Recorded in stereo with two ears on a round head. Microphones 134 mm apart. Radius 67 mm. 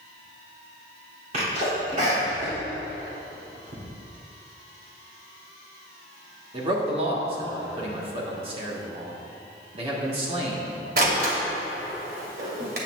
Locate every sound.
1.3 s a sneeze: 50° right (ahead or behind), 2 m
6.5 s a man speaking: 40° right (ahead or behind), 1.9 m
11.0 s a door slam: 65° right (ahead or behind), 2.5 m